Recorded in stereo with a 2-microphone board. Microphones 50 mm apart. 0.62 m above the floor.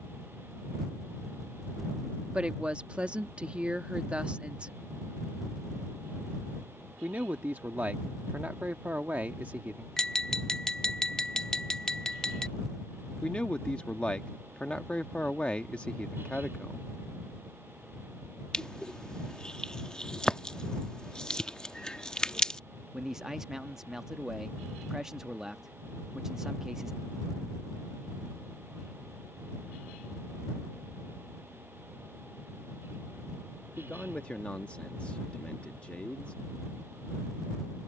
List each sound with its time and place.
2.3 s a woman speaking: 25° right (ahead or behind)
7.0 s a man speaking: 40° right (ahead or behind)
10.0 s tapping: 10° left (ahead or behind)
13.2 s a man speaking: 25° left (ahead or behind)
18.5 s crushing: 15° left (ahead or behind)
22.9 s a man speaking: 10° right (ahead or behind)
33.8 s a man speaking: 25° left (ahead or behind)